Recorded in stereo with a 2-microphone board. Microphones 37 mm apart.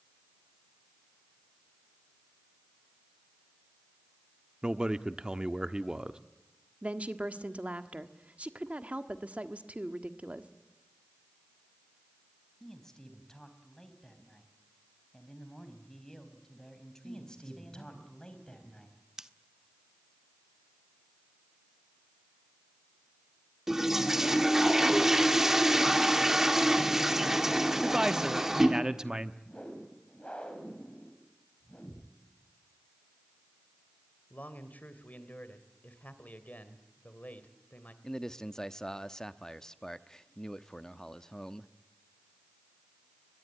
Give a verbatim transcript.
Nobody could tell me where he was. Then she burst into laughter. She could not help it, the sight was too ridiculous. He and Stephen talked late that night, and in the morning he yielded to their entreaties. He and Stephen talked late that night. Goodbye, sir, he added to my... Long in truth we endured it, if happily again, though late, they might... In the distance I saw a sapphire spark, knew it for Norhala's home.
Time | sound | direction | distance
4.6 | a man speaking | 25° right (ahead or behind) | 0.9 m
6.8 | a woman speaking | 40° right (ahead or behind) | 1.4 m
12.6 | a man speaking | 15° left (ahead or behind) | 3.5 m
17.0 | a man speaking | 20° left (ahead or behind) | 4.5 m
19.2 | scissors | 15° right (ahead or behind) | 0.8 m
23.7 | a toilet flushing | 10° right (ahead or behind) | 1.7 m
27.8 | a man speaking | 20° right (ahead or behind) | 1.0 m
29.4 | a whoosh | 30° left (ahead or behind) | 4 m
34.3 | a man speaking | 55° left (ahead or behind) | 2 m
38.0 | a man speaking | 15° left (ahead or behind) | 0.7 m